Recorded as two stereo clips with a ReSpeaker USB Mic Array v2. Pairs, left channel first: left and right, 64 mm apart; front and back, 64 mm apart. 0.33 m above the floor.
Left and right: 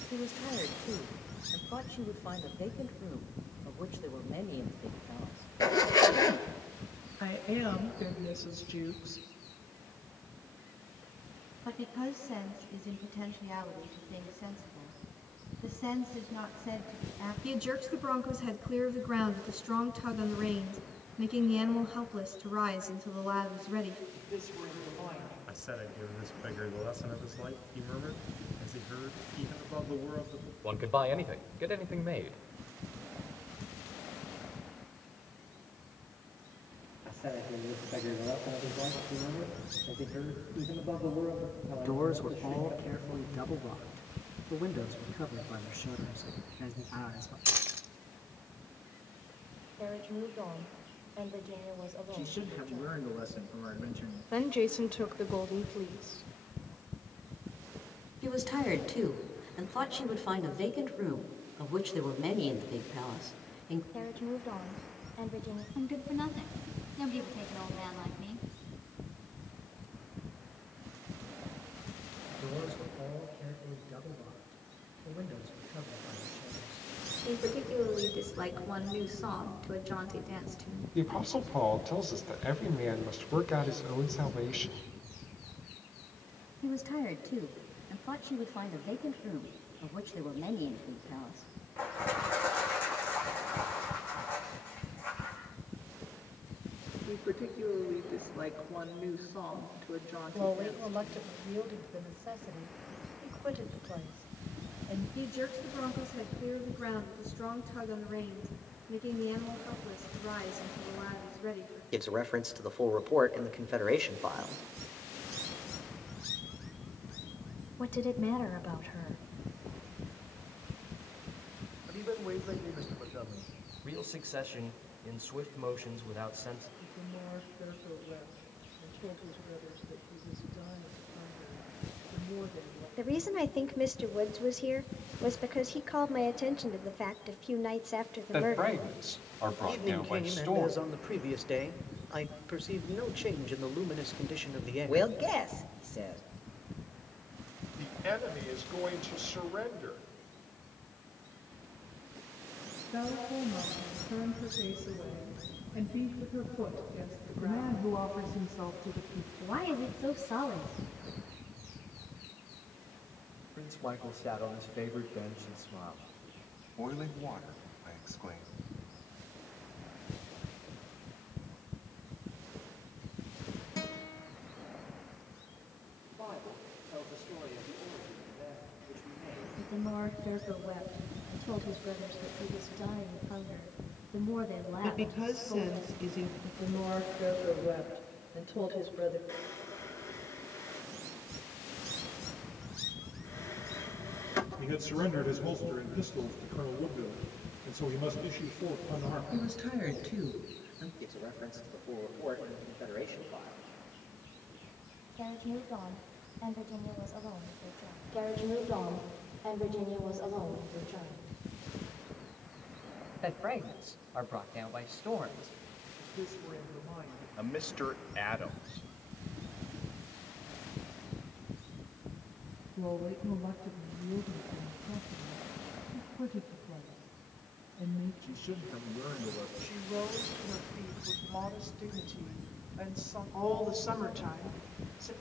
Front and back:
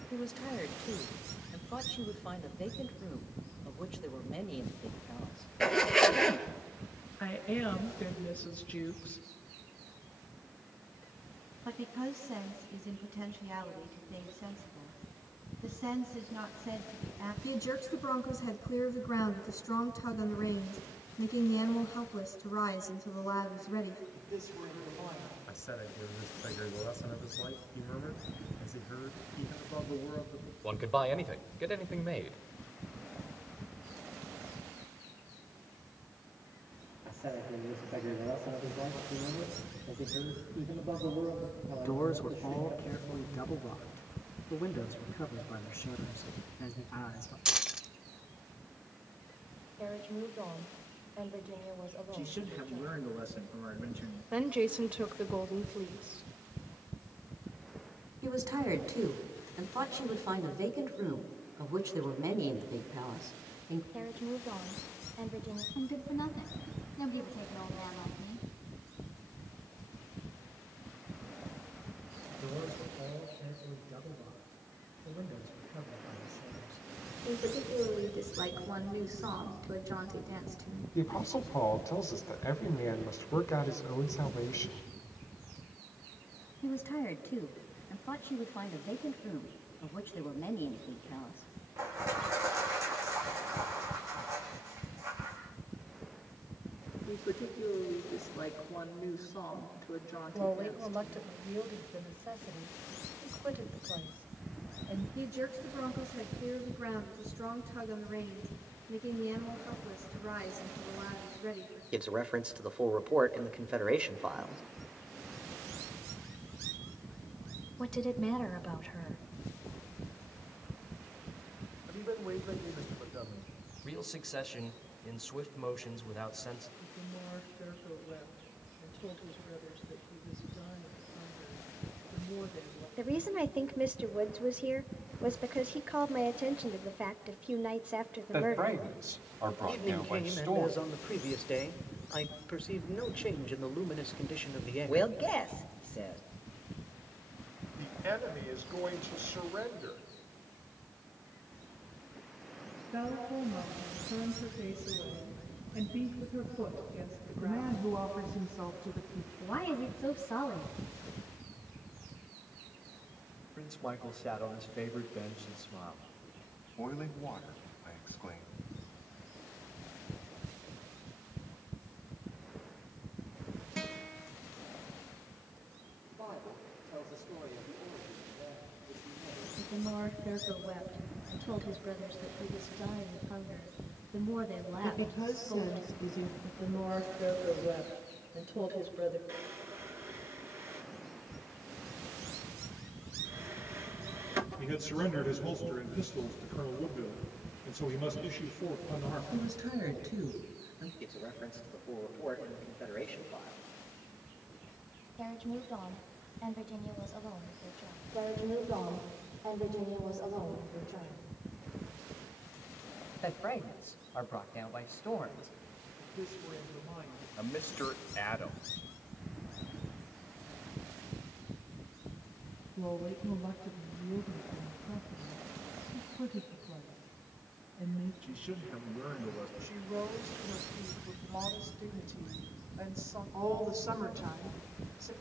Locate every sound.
0.1 s a woman speaking: 85° left, 1.7 m
5.6 s a zipper: 85° left, 1.6 m
7.2 s a woman speaking: 70° left, 4 m
11.7 s a woman speaking: 145° left, 3 m
17.4 s a woman speaking: 5° right, 2 m
24.1 s a man speaking: 160° left, 9.5 m
25.5 s a man speaking: 10° right, 2 m
30.6 s a man speaking: 85° right, 1.0 m
37.0 s a man speaking: 160° left, 5.5 m
41.8 s a man speaking: 45° left, 3.5 m
47.5 s keys jangling: 110° right, 0.7 m
49.8 s a woman speaking: 140° right, 1.4 m
52.1 s a man speaking: 135° left, 3 m
54.3 s a woman speaking: 140° left, 1.0 m
58.2 s a woman speaking: 175° right, 2.5 m
63.9 s a woman speaking: 140° left, 1.2 m
65.8 s a woman speaking: 10° left, 3.5 m
72.3 s a man speaking: straight behind, 5.5 m
77.2 s a woman speaking: straight behind, 3 m
81.0 s a man speaking: 5° left, 1.5 m
86.6 s a woman speaking: 50° left, 2 m
91.8 s crushing: 150° left, 8.5 m
97.1 s a woman speaking: 30° left, 3.5 m
100.3 s a woman speaking: 140° right, 1.2 m
105.2 s a woman speaking: 140° left, 4 m
111.9 s a man speaking: 150° right, 1.0 m
117.8 s a woman speaking: 75° left, 1.6 m
121.9 s a man speaking: 160° right, 1.4 m
123.8 s a man speaking: 80° right, 1.2 m
126.8 s a woman speaking: 80° left, 4 m
133.0 s a woman speaking: 165° right, 0.9 m
138.3 s a man speaking: straight behind, 1.6 m
139.7 s a man speaking: 25° right, 1.2 m
144.9 s a man speaking: 30° left, 0.9 m
147.8 s a man speaking: 170° right, 1.8 m
152.9 s a woman speaking: 140° left, 5.5 m
157.4 s a woman speaking: 120° left, 3.5 m
159.4 s a woman speaking: 60° left, 2.5 m
163.6 s a man speaking: 80° left, 1.7 m
166.8 s a man speaking: 55° left, 2 m
173.8 s a guitar: 85° left, 2 m
176.1 s a woman speaking: 160° left, 9 m
179.6 s a woman speaking: 130° left, 3 m
184.8 s a woman speaking: straight ahead, 3.5 m
186.4 s a woman speaking: 140° left, 6.5 m
189.3 s a drawer: 135° left, 1.6 m
194.6 s a man speaking: 95° left, 5 m
199.3 s a woman speaking: 170° right, 4.5 m
201.0 s a man speaking: 80° left, 7.5 m
205.2 s a woman speaking: 105° left, 2 m
208.1 s a woman speaking: 170° left, 10 m
213.2 s a man speaking: 10° right, 1.6 m
216.0 s a man speaking: 130° left, 5.5 m
217.4 s a man speaking: 25° left, 1.1 m
222.8 s a woman speaking: 100° left, 2.5 m
228.2 s a man speaking: 115° left, 2.5 m
229.6 s a woman speaking: 160° right, 1.5 m
233.3 s a woman speaking: straight behind, 3.5 m